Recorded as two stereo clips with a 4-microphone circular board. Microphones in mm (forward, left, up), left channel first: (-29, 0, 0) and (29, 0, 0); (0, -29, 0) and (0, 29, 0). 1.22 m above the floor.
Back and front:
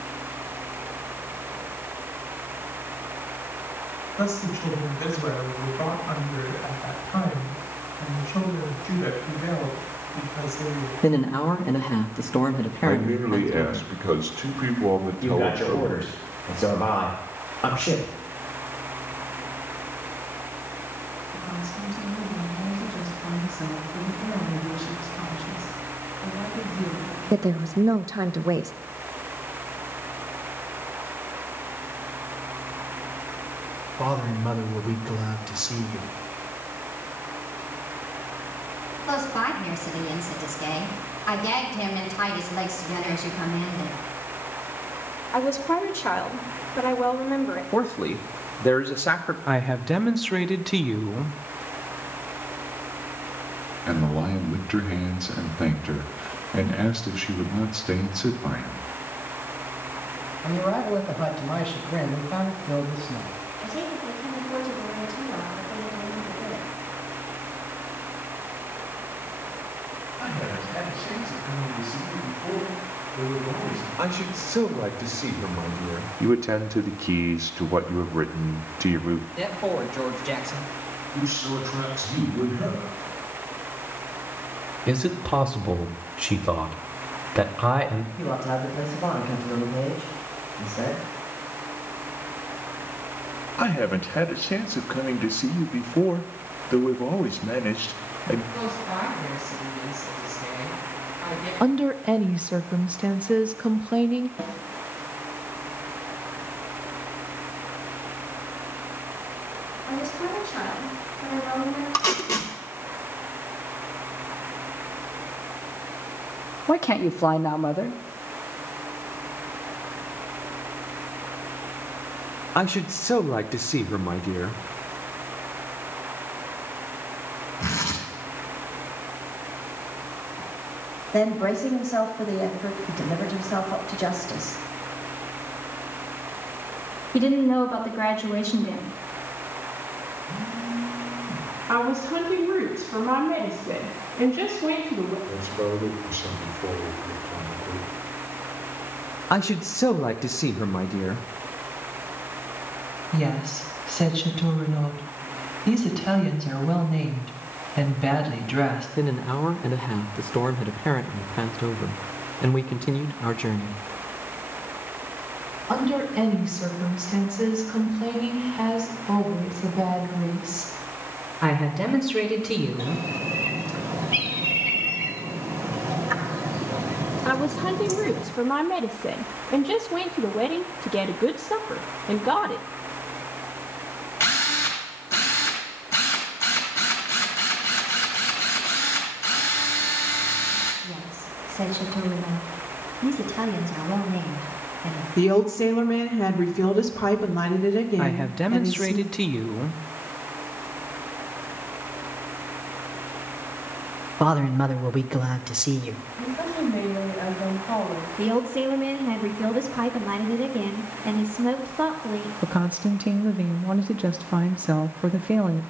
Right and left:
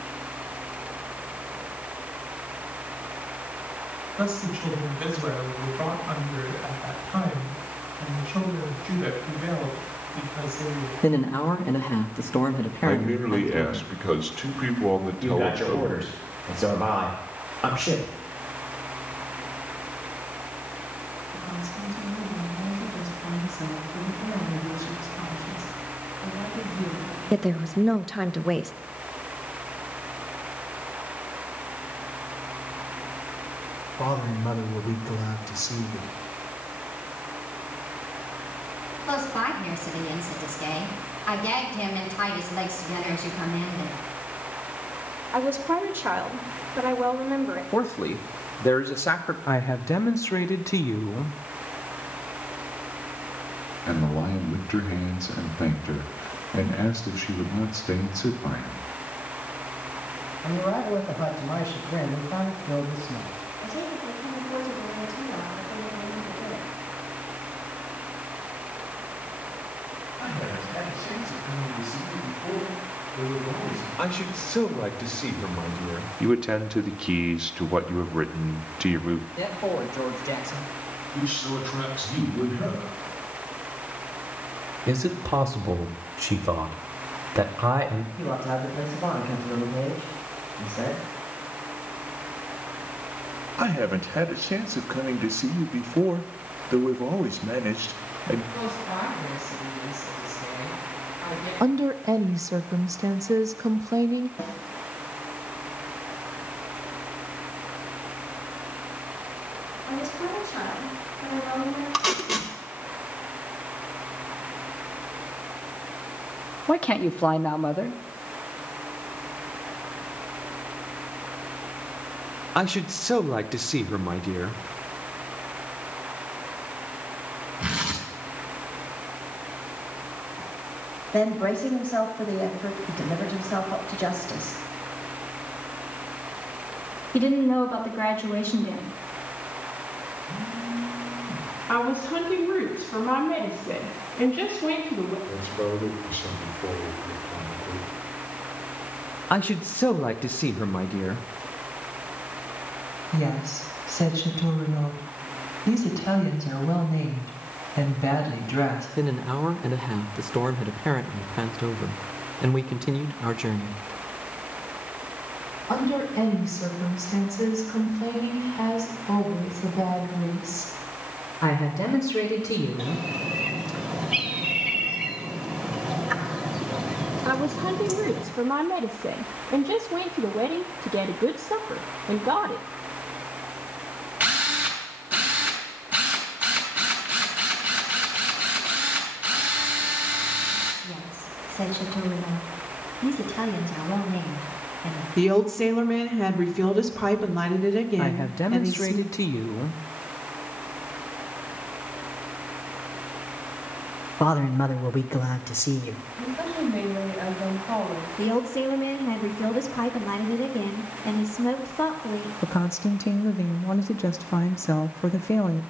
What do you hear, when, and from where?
4.2 s a woman speaking: 165° left, 5 m
11.0 s a man speaking: 140° right, 1.0 m
12.8 s a man speaking: straight ahead, 1.6 m
15.2 s a man speaking: straight behind, 1.9 m
21.3 s a woman speaking: 110° right, 7.5 m
27.3 s a woman speaking: 5° left, 0.5 m
34.0 s a man speaking: 75° right, 1.2 m
39.1 s a woman speaking: 150° right, 4 m
45.3 s a woman speaking: 140° left, 1.2 m
47.7 s a man speaking: 130° right, 0.8 m
49.5 s a man speaking: 90° right, 0.6 m
53.9 s a man speaking: 80° right, 1.7 m
60.4 s a man speaking: 115° right, 2.5 m
63.6 s a woman speaking: 90° right, 7.5 m
70.2 s a man speaking: 105° right, 8 m
74.0 s a man speaking: 20° right, 1.7 m
76.2 s a man speaking: 15° left, 0.7 m
79.4 s a man speaking: 100° right, 2 m
81.1 s a man speaking: 30° right, 4.5 m
84.9 s a man speaking: 65° left, 1.0 m
88.2 s a man speaking: 145° right, 4.5 m
93.6 s a man speaking: 130° left, 0.8 m
98.5 s a woman speaking: 95° right, 8 m
101.6 s a woman speaking: 70° left, 0.5 m
104.4 s a snare drum: 50° right, 2.5 m
109.9 s a woman speaking: 125° right, 7.5 m
111.9 s tape being pulled: 175° left, 1.6 m
116.7 s a man speaking: 155° right, 0.6 m
122.5 s a man speaking: 170° left, 0.7 m
127.6 s tearing paper: 165° left, 7.5 m
131.1 s a woman speaking: 145° right, 2.5 m
137.1 s a woman speaking: 145° right, 2 m
140.3 s a phone buzzing: 75° right, 7.5 m
141.7 s a woman speaking: 35° right, 5 m
145.3 s a man speaking: 35° right, 3 m
149.3 s a man speaking: 150° right, 0.6 m
153.1 s a woman speaking: 105° right, 3 m
159.0 s a man speaking: 150° left, 0.6 m
165.7 s a woman speaking: 75° right, 4 m
171.4 s a man speaking: 85° right, 3.5 m
172.8 s a bird: 10° left, 1.2 m
177.2 s a woman speaking: 105° left, 0.5 m
184.2 s a drill: 155° left, 3 m
190.8 s a woman speaking: 35° right, 2.5 m
195.2 s a woman speaking: 175° right, 1.4 m
198.0 s a man speaking: 100° right, 0.6 m
204.2 s a man speaking: 70° right, 0.8 m
206.2 s a woman speaking: 165° left, 5 m
208.2 s a woman speaking: 50° right, 1.3 m
212.4 s a woman speaking: 60° right, 0.6 m